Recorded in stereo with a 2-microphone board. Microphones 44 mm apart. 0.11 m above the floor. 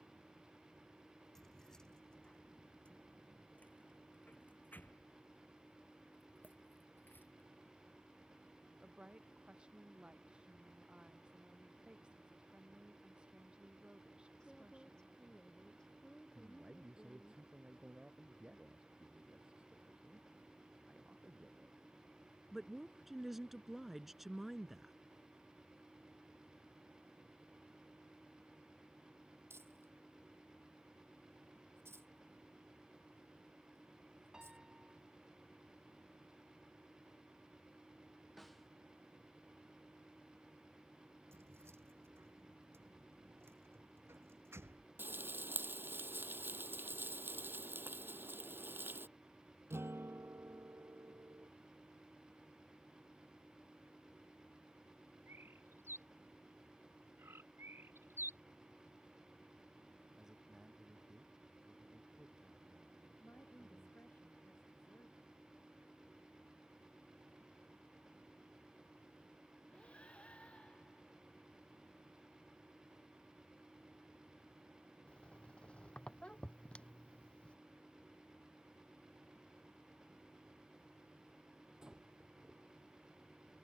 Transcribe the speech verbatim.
A bright, questioning light shone in her eyes, and on her face was a friendly and strangely roguish expression. Why do you say it's something I don't often get asked people that's suspicious? I often get it. But Warburton isn't obliged to mind that.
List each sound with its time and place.
1.4 s keys jangling: 10° left (ahead or behind); by 7.4 s 55° left (ahead or behind)
6.4 s a clink: 35° left (ahead or behind)
8.8 s a woman speaking: 25° right (ahead or behind)
14.4 s a woman speaking: 15° left (ahead or behind)
16.4 s a man speaking: 25° right (ahead or behind)
22.5 s a woman speaking: 5° right (ahead or behind)
29.5 s crumpling: 75° right (ahead or behind)
34.3 s a piano: 20° right (ahead or behind)
38.4 s a snare drum: centre (ahead or behind)
41.3 s keys jangling: 70° right (ahead or behind)
45.0 s frying: 50° right (ahead or behind)
49.7 s a guitar: 70° right (ahead or behind)
55.3 s a bird: 70° right (ahead or behind)
60.1 s a man speaking: 15° right (ahead or behind)
63.2 s a woman speaking: 65° left (ahead or behind)
69.7 s breathing: 25° left (ahead or behind)
75.1 s a squeak: 30° left (ahead or behind)
81.8 s breathing: 20° right (ahead or behind)